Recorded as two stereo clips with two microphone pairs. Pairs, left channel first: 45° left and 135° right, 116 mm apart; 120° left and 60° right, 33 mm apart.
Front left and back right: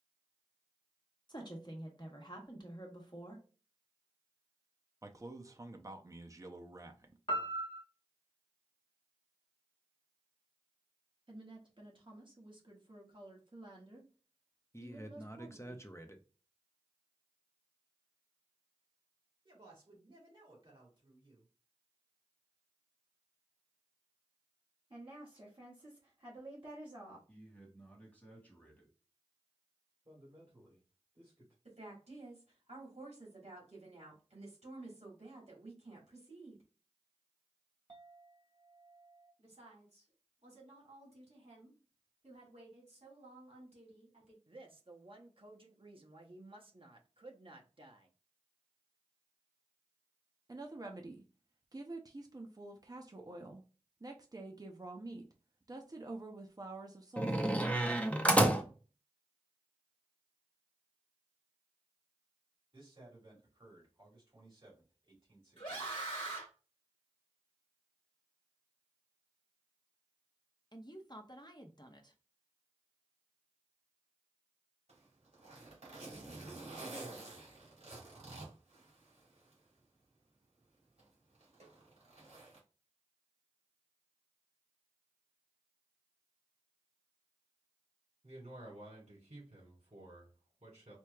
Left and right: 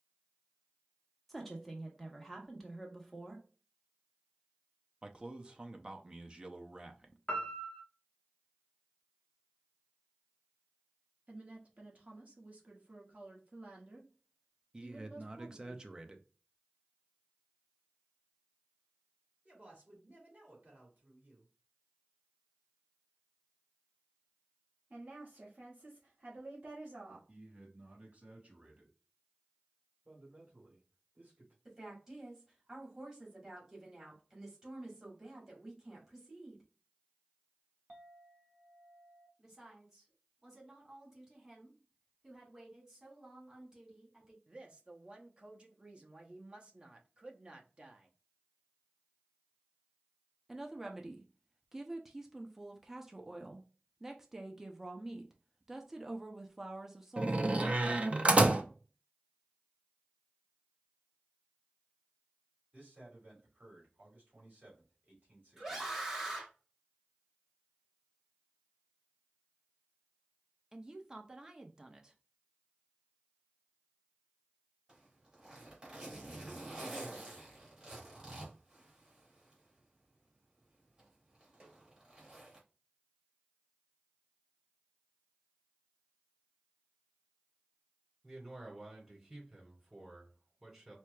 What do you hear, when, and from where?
1.3 s a woman speaking: 35° left, 1.1 m
5.0 s a man speaking: 100° right, 0.5 m
7.3 s a piano: 80° left, 0.9 m
11.3 s a woman speaking: 95° right, 1.3 m
14.7 s a man speaking: straight ahead, 0.5 m
19.4 s a woman speaking: 100° right, 2 m
24.9 s a woman speaking: 95° right, 1.3 m
27.3 s a man speaking: 30° right, 1.5 m
30.1 s a man speaking: 90° right, 1.6 m
31.6 s a woman speaking: 130° right, 1.9 m
37.9 s a clink: 85° right, 1.0 m
39.4 s a woman speaking: 130° right, 2.5 m
44.5 s a woman speaking: 110° right, 0.8 m
50.5 s a woman speaking: 135° right, 0.5 m
57.2 s a door slam: 25° right, 0.6 m
62.7 s a man speaking: 95° right, 2.5 m
65.6 s a scream: 10° left, 1.1 m
70.7 s a woman speaking: 5° left, 0.6 m
74.9 s a zipper: 125° right, 2.0 m
81.6 s a snare drum: 115° right, 2.5 m
88.2 s a man speaking: 135° right, 2 m